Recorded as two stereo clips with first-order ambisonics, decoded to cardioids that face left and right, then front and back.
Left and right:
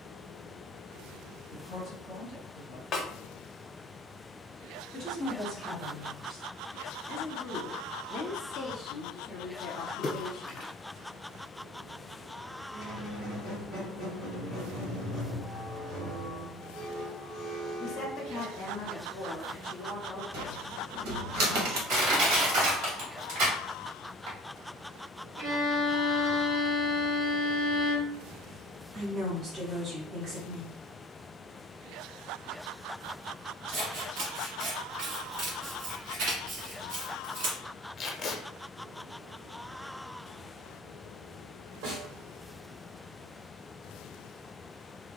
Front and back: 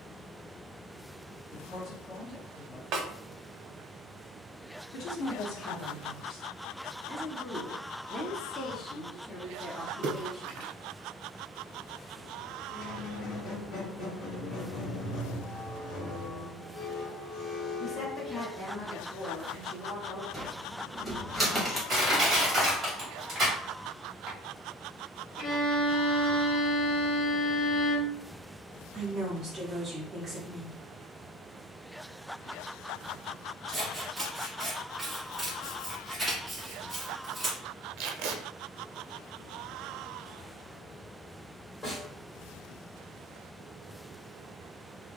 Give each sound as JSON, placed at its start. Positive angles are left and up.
{"t": 1.5, "sound": "a woman speaking", "azimuth_deg": 55, "distance_m": 1.5}
{"t": 2.9, "sound": "a snare drum", "azimuth_deg": 145, "distance_m": 0.5}
{"t": 4.9, "sound": "a woman speaking", "azimuth_deg": -15, "distance_m": 1.2}
{"t": 7.1, "sound": "a woman speaking", "azimuth_deg": 95, "distance_m": 1.2}
{"t": 10.0, "sound": "a splash", "azimuth_deg": 155, "distance_m": 0.6}
{"t": 12.7, "sound": "a squeak", "azimuth_deg": -30, "distance_m": 1.4}
{"t": 17.8, "sound": "a woman speaking", "azimuth_deg": 45, "distance_m": 1.0}
{"t": 20.3, "sound": "a cupboard door", "azimuth_deg": -85, "distance_m": 1.1}
{"t": 21.9, "sound": "crushing", "azimuth_deg": -115, "distance_m": 1.8}
{"t": 25.4, "sound": "a violin", "azimuth_deg": -50, "distance_m": 0.8}
{"t": 28.9, "sound": "a woman speaking", "azimuth_deg": -130, "distance_m": 0.7}
{"t": 33.7, "sound": "scissors", "azimuth_deg": -95, "distance_m": 1.3}
{"t": 38.0, "sound": "tape being pulled", "azimuth_deg": 160, "distance_m": 0.5}
{"t": 41.8, "sound": "a snare drum", "azimuth_deg": -80, "distance_m": 1.4}